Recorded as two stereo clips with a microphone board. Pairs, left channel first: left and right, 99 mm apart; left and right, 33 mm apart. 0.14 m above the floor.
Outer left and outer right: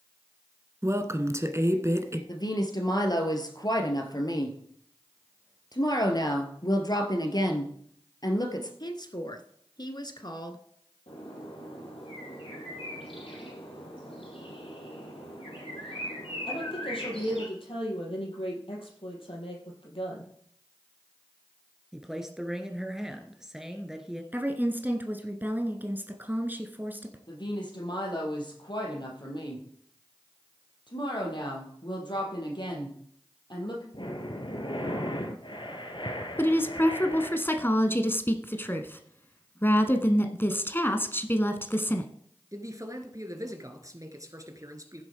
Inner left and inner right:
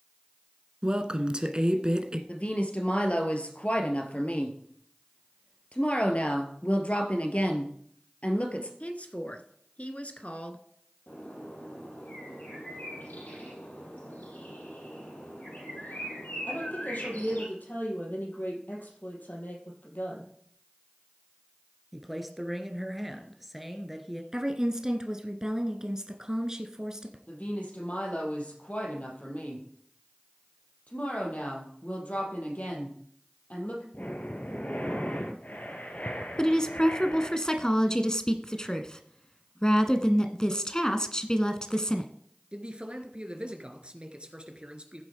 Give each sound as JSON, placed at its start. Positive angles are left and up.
{"t": 0.8, "sound": "a woman speaking", "side_deg": -30, "distance_m": 1.2}
{"t": 2.3, "sound": "a woman speaking", "side_deg": 45, "distance_m": 2.5}
{"t": 8.8, "sound": "a woman speaking", "side_deg": 45, "distance_m": 1.4}
{"t": 11.1, "sound": "a bird", "side_deg": 65, "distance_m": 4.0}
{"t": 16.5, "sound": "a woman speaking", "side_deg": 65, "distance_m": 4.5}
{"t": 21.9, "sound": "a man speaking", "side_deg": -5, "distance_m": 1.7}
{"t": 24.3, "sound": "a woman speaking", "side_deg": -20, "distance_m": 1.4}
{"t": 27.3, "sound": "a woman speaking", "side_deg": 50, "distance_m": 4.5}
{"t": 33.9, "sound": "breathing", "side_deg": 60, "distance_m": 1.7}
{"t": 36.4, "sound": "a woman speaking", "side_deg": 20, "distance_m": 1.1}
{"t": 42.5, "sound": "a man speaking", "side_deg": -35, "distance_m": 2.0}